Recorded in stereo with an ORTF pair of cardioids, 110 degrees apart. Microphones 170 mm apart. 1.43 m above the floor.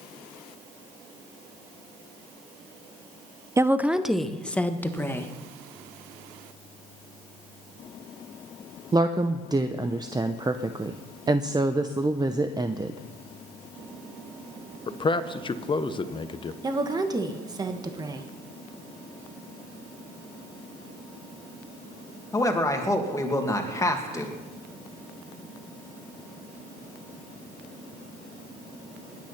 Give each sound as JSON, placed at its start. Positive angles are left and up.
{"t": 3.6, "sound": "a woman speaking", "azimuth_deg": -20, "distance_m": 0.7}
{"t": 8.9, "sound": "a woman speaking", "azimuth_deg": -25, "distance_m": 0.6}
{"t": 14.9, "sound": "a man speaking", "azimuth_deg": 30, "distance_m": 0.9}
{"t": 16.6, "sound": "a woman speaking", "azimuth_deg": -25, "distance_m": 1.5}
{"t": 22.3, "sound": "a man speaking", "azimuth_deg": 20, "distance_m": 2.5}